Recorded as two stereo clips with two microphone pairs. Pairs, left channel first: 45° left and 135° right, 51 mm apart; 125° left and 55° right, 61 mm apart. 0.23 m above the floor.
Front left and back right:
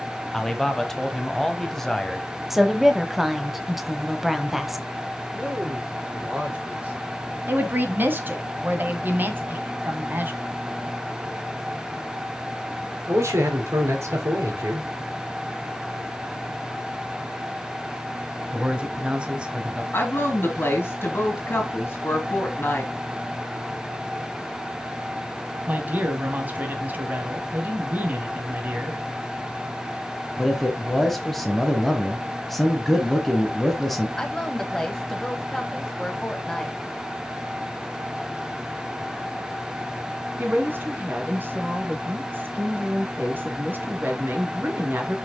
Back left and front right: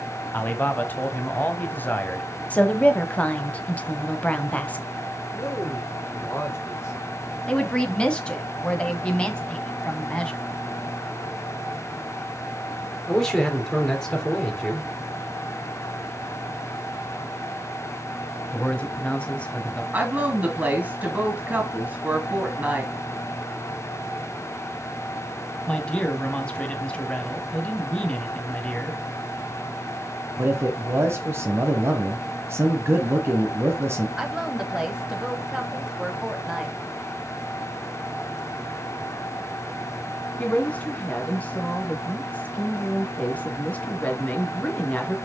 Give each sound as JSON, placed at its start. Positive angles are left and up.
{"t": 0.3, "sound": "a man speaking", "azimuth_deg": 120, "distance_m": 1.3}
{"t": 2.5, "sound": "a woman speaking", "azimuth_deg": 140, "distance_m": 1.0}
{"t": 5.3, "sound": "a man speaking", "azimuth_deg": 165, "distance_m": 3.5}
{"t": 7.5, "sound": "a woman speaking", "azimuth_deg": -165, "distance_m": 1.6}
{"t": 13.1, "sound": "a man speaking", "azimuth_deg": -150, "distance_m": 3.5}
{"t": 18.5, "sound": "a man speaking", "azimuth_deg": 175, "distance_m": 1.4}
{"t": 19.9, "sound": "a woman speaking", "azimuth_deg": 5, "distance_m": 3.5}
{"t": 25.7, "sound": "a man speaking", "azimuth_deg": -170, "distance_m": 1.9}
{"t": 30.4, "sound": "a man speaking", "azimuth_deg": -40, "distance_m": 1.4}
{"t": 34.2, "sound": "a woman speaking", "azimuth_deg": -5, "distance_m": 0.9}
{"t": 40.4, "sound": "a woman speaking", "azimuth_deg": -170, "distance_m": 2.0}